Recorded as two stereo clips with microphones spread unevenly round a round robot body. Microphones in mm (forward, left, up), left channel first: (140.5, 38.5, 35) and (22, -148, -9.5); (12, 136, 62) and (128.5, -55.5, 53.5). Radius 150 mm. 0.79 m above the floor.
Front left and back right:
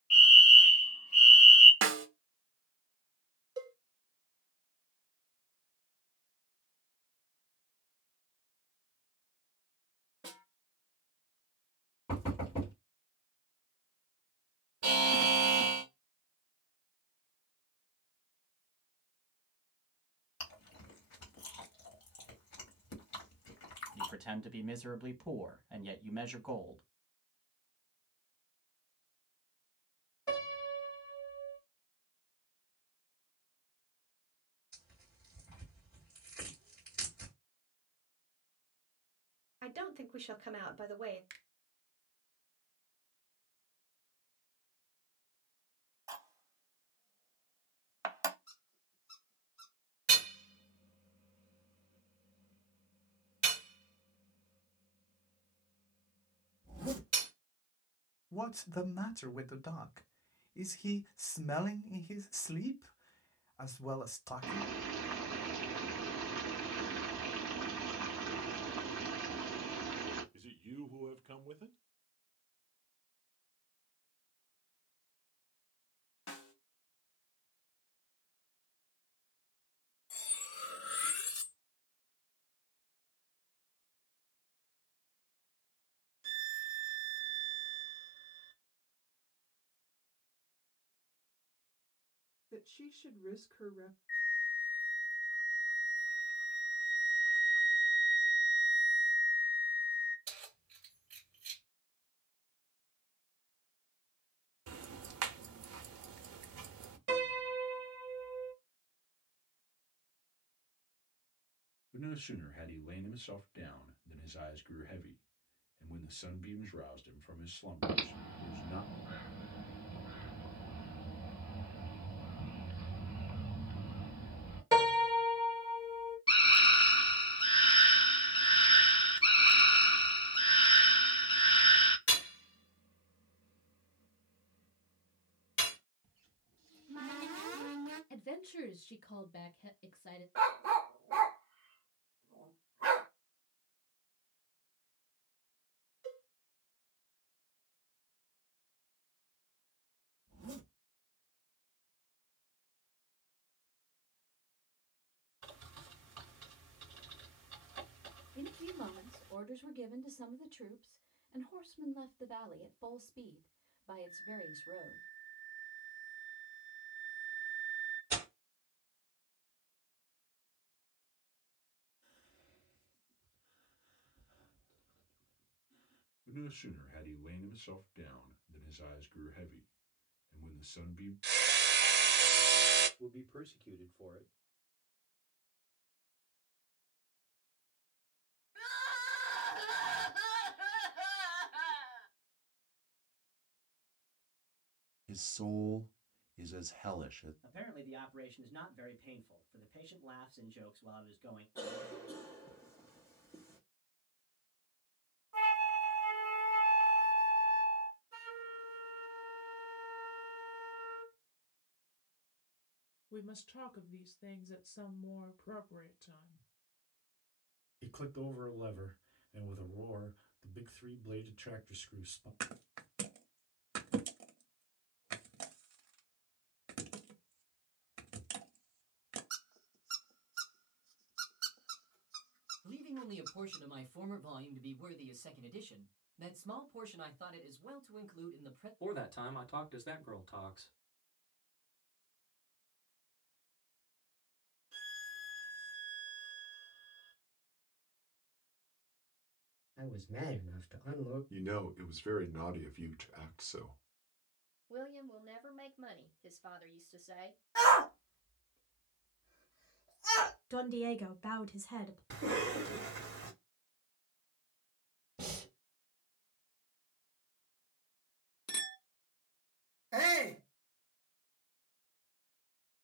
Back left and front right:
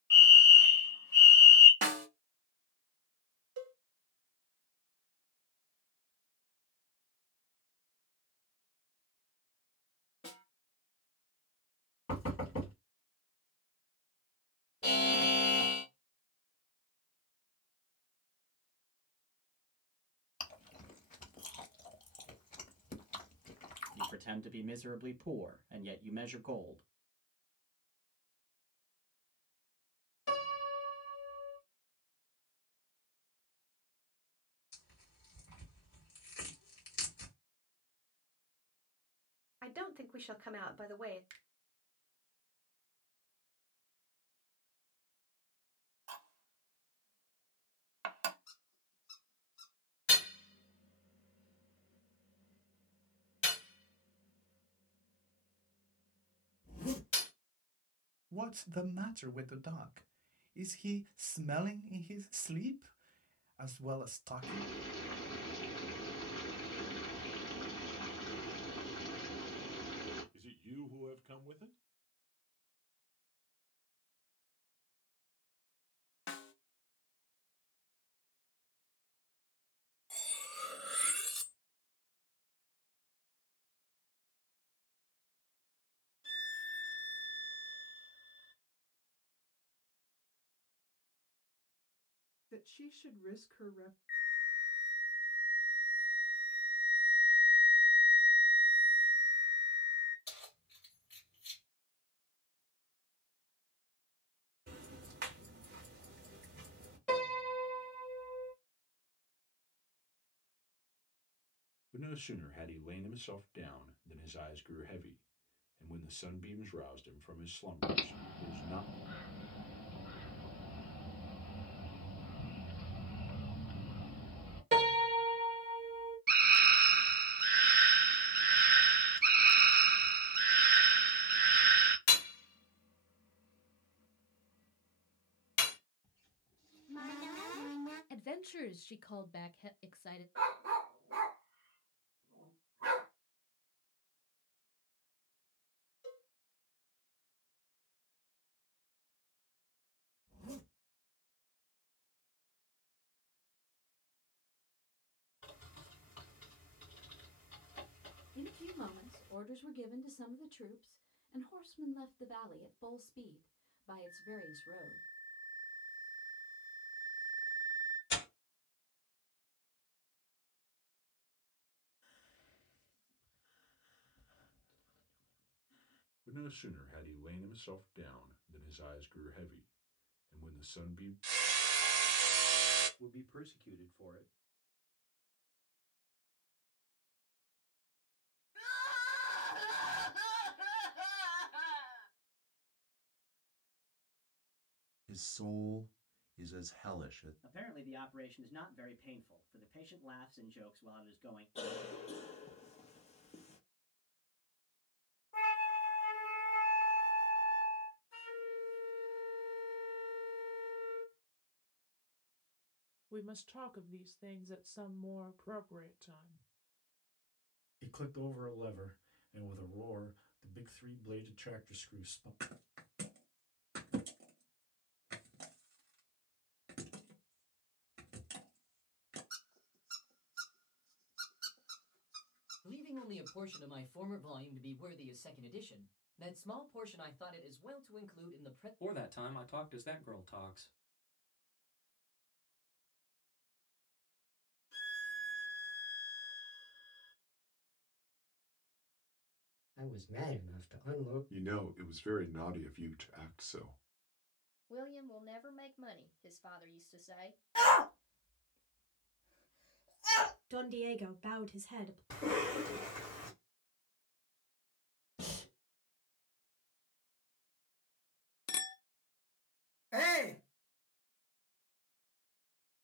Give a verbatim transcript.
You pretend to be miserably poor, and yet you measure gold. I don't think we shall come out by the way. What's the matter with the dog? Is he smelling in his sleep as well as talking? Is it you who have come with it? That she should risk her rep. But no sooner had he lain himself down than his eyes grew heavy, and when the sunbeams roused him from his slumbers, it was not... Adventures, she called back, he- excited. In a few moments, orders were given to some of the troops, and horsemen left the valley at full speed by its various roads. But no sooner had he lain himself down than his eyes grew heavy, and when the sunbeam will be persecuted for it. His soul is as hellish as... Apparently the operation is not very painful, for the patient laughs and jokes while it is going... We must talk of these things at some more appropriate time. He clicked over a lever, and with a roar, the big three-bladed tractor screw spun. Leaving only a portion of my former volume to be worthy of second edition, that small portion I thought it as well to include in the pre- For that time, I talked as that girl talks. I was mad enough to unload... You know, it was very naughty of you to act so. William will never make money, his father used to say. Don Diego bowed his head. Hey!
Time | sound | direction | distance
0.1 | a fire alarm | 60° left | 1.3 m
1.8 | a snare drum | 115° right | 0.7 m
3.6 | a cowbell | 50° right | 0.5 m
10.2 | a snare drum | straight behind | 1.3 m
12.1 | knocking | 145° left | 1.7 m
14.8 | a buzzer | 170° right | 1.0 m
20.4 | chewing | 65° left | 1.0 m
23.9 | a man speaking | 55° right | 1.2 m
30.3 | a piano | 140° left | 1.4 m
34.7 | tearing paper | 150° left | 1.6 m
39.6 | a woman speaking | 135° right | 0.8 m
41.3 | a finger snap | 80° right | 0.7 m
46.1 | cutlery clinking | 45° right | 0.7 m
48.5 | a squeak | 125° left | 1.2 m
50.1 | hammering | 170° left | 1.4 m
56.6 | a zipper | 165° left | 1.3 m
58.3 | a man speaking | 25° right | 0.8 m
64.4 | boiling | 160° right | 0.7 m
70.3 | a man speaking | 100° right | 0.5 m
76.3 | a snare drum | 90° left | 0.6 m
80.1 | cutlery clinking | 30° left | 0.6 m
86.2 | a violin | 120° right | 0.6 m
92.5 | a woman speaking | 135° left | 1.5 m
94.1 | a flute | 75° left | 0.9 m
100.3 | keys jangling | 175° left | 1.4 m
104.7 | ticking | 115° right | 0.6 m
107.1 | a piano | 155° right | 1.0 m
111.9 | a man speaking | 90° left | 1.0 m
117.8 | breathing | 155° left | 1.7 m
124.7 | a piano | 80° right | 0.9 m
126.3 | a scream | 15° right | 0.7 m
132.1 | hammering | 110° left | 0.9 m
136.0 | a cupboard door | 160° right | 0.8 m
138.1 | a woman speaking | 105° left | 0.5 m
140.3 | a dog barking | 100° right | 0.6 m
146.0 | a cowbell | 175° right | 1.5 m
150.3 | a zipper | 170° right | 1.0 m
155.4 | a bird | 170° right | 1.3 m
158.3 | a woman speaking | 140° left | 1.4 m
164.1 | a flute | 135° left | 1.3 m
168.1 | tearing paper | 160° left | 1.7 m
172.0 | whispering | 125° left | 0.9 m
176.3 | a man speaking | 70° left | 1.1 m
181.2 | hammering | 75° right | 0.6 m
183.0 | a man speaking | 160° left | 1.3 m
188.6 | crying | 175° right | 1.2 m
195.1 | a man speaking | 80° right | 0.7 m
197.4 | a man speaking | 155° right | 1.8 m
201.6 | a cough | 145° left | 0.6 m
205.3 | a flute | 165° right | 1.1 m
208.1 | a flute | 160° left | 1.3 m
213.1 | a woman speaking | 20° left | 0.6 m
217.8 | a man speaking | 145° left | 1.5 m
222.4 | a thud | 120° right | 0.7 m
229.3 | a squeak | 110° right | 0.7 m
232.6 | a man speaking | 150° right | 1.1 m
238.8 | a man speaking | 130° left | 1.1 m
244.7 | a violin | 170° left | 1.2 m
249.8 | a man speaking | 155° left | 1.7 m
251.3 | a man speaking | 125° right | 0.8 m
254.7 | a woman speaking | 165° right | 0.7 m
257.6 | a shout | 140° left | 1.0 m
260.5 | a woman speaking | 30° right | 1.2 m
262.1 | a cough | 165° right | 1.4 m
265.2 | breathing | 175° left | 1.4 m
268.5 | a clink | 100° left | 0.6 m
269.9 | a shout | 160° right | 0.6 m